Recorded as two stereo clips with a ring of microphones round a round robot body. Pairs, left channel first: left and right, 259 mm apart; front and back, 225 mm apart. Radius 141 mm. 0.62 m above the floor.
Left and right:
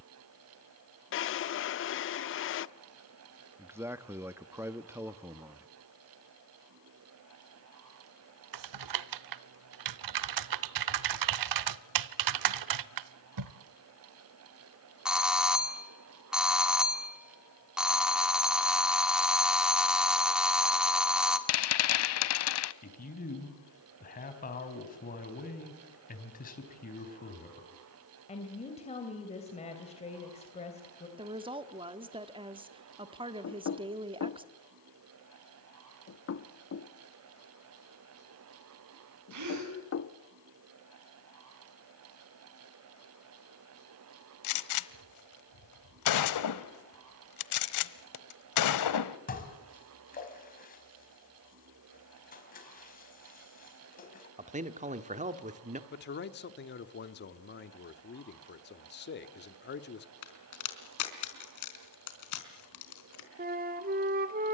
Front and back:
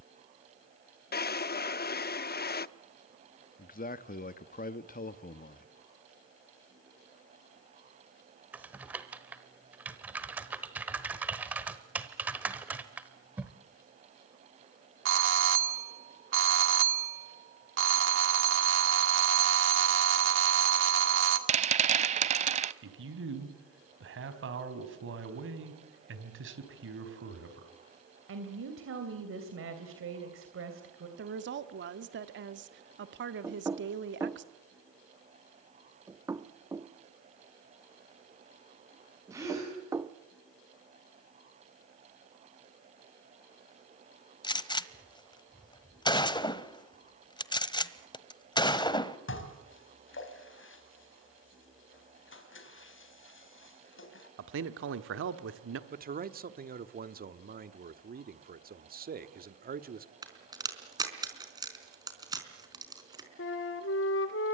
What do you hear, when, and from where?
1.1 s a drawer: 50° left, 0.7 m
3.6 s a man speaking: 15° right, 0.8 m
8.5 s typing on a keyboard: 95° right, 0.7 m
15.1 s a doorbell: 175° right, 2 m
21.5 s a rattle: 120° left, 0.8 m
22.8 s a man speaking: 150° left, 4 m
28.3 s a woman speaking: 155° left, 3 m
31.2 s a woman speaking: 155° right, 1.5 m
33.4 s knocking: 105° left, 1.0 m
39.3 s a gasp: 100° right, 7.5 m
44.4 s a gunshot: 70° left, 1.1 m
49.3 s dishes clattering: 30° left, 3.5 m
54.4 s a man speaking: 150° right, 1.3 m
55.9 s a man speaking: 135° left, 1.3 m
60.2 s a crack: 105° left, 4 m
63.4 s a flute: 35° right, 1.7 m